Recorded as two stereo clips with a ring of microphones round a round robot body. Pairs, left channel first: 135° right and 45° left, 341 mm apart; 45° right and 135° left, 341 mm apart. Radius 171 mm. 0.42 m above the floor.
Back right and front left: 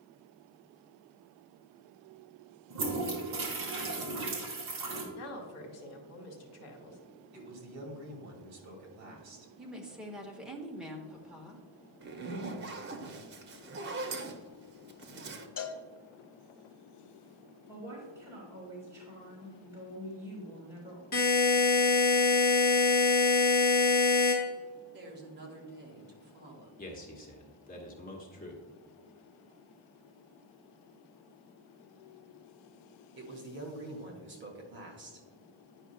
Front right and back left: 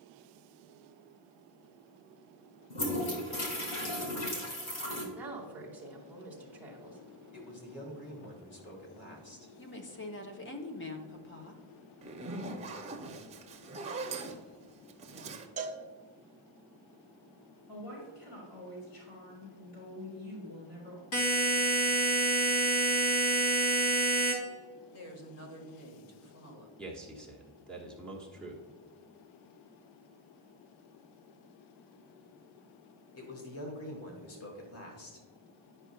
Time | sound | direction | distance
2.7 | a toilet flushing | 5° right | 1.8 m
5.2 | a woman speaking | 140° right | 1.4 m
7.3 | a man speaking | 10° left | 2.5 m
9.6 | a woman speaking | 40° right | 0.9 m
12.0 | a zipper | 80° left | 0.7 m
15.6 | a cowbell | 165° right | 0.7 m
17.7 | a woman speaking | 35° right | 3 m
21.1 | a buzzer | 75° right | 2 m
24.9 | a woman speaking | 10° right | 1.6 m
26.8 | a man speaking | 130° right | 1.2 m
33.1 | a man speaking | 5° right | 1.3 m